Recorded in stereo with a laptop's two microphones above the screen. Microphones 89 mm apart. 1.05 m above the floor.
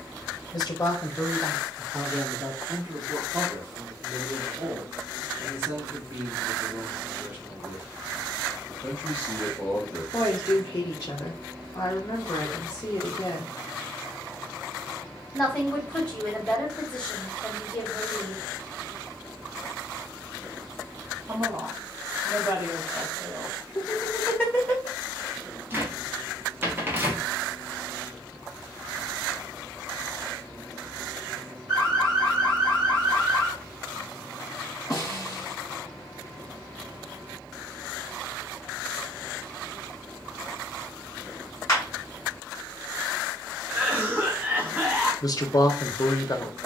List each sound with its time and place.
0.5 s a man speaking: 55° left (ahead or behind), 0.7 m; by 2.6 s 30° right (ahead or behind), 1.1 m
2.7 s a man speaking: 30° right (ahead or behind), 0.9 m
8.7 s a man speaking: 25° left (ahead or behind), 1.3 m
10.1 s a woman speaking: 45° left (ahead or behind), 0.6 m
15.3 s a woman speaking: 10° left (ahead or behind), 1.5 m
21.3 s a woman speaking: 40° right (ahead or behind), 0.9 m
23.8 s laughter: 30° left (ahead or behind), 1.1 m
25.7 s a cupboard door: 25° right (ahead or behind), 0.7 m
31.7 s an alarm: 5° right (ahead or behind), 1.7 m
34.9 s a snare drum: 40° left (ahead or behind), 1.3 m
41.7 s a clap: 40° left (ahead or behind), 1.1 m
43.7 s a cough: 15° right (ahead or behind), 0.7 m
45.2 s a man speaking: 45° left (ahead or behind), 0.5 m